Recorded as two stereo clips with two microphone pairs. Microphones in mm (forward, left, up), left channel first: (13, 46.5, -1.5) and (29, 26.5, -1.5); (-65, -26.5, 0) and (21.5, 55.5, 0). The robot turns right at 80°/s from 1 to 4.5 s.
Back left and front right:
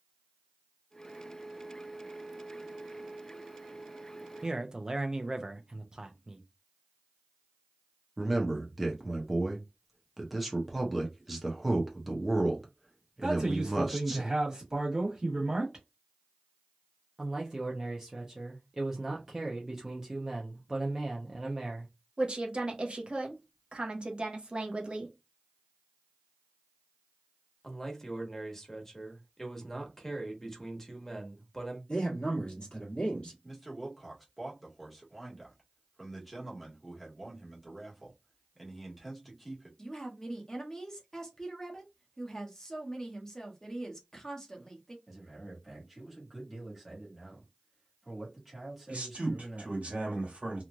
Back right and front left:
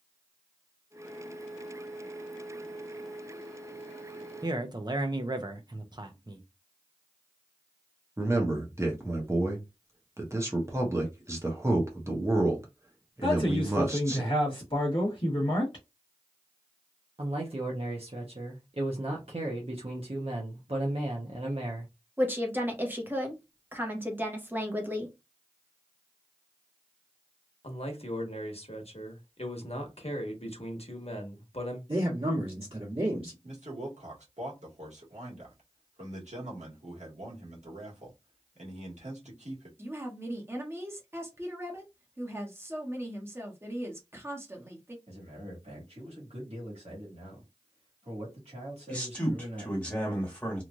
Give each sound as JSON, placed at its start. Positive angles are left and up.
{"t": 4.4, "sound": "a man speaking", "azimuth_deg": 0, "distance_m": 0.6}
{"t": 8.2, "sound": "a man speaking", "azimuth_deg": 35, "distance_m": 0.9}
{"t": 13.2, "sound": "a man speaking", "azimuth_deg": -110, "distance_m": 1.3}
{"t": 17.2, "sound": "a man speaking", "azimuth_deg": 20, "distance_m": 0.7}
{"t": 22.2, "sound": "a woman speaking", "azimuth_deg": -25, "distance_m": 0.9}
{"t": 27.6, "sound": "a man speaking", "azimuth_deg": -160, "distance_m": 1.0}
{"t": 31.9, "sound": "a man speaking", "azimuth_deg": 75, "distance_m": 1.2}
{"t": 33.4, "sound": "a man speaking", "azimuth_deg": 40, "distance_m": 1.4}
{"t": 39.8, "sound": "a woman speaking", "azimuth_deg": 85, "distance_m": 0.9}
{"t": 45.1, "sound": "a man speaking", "azimuth_deg": 35, "distance_m": 1.8}
{"t": 48.9, "sound": "a man speaking", "azimuth_deg": -60, "distance_m": 1.5}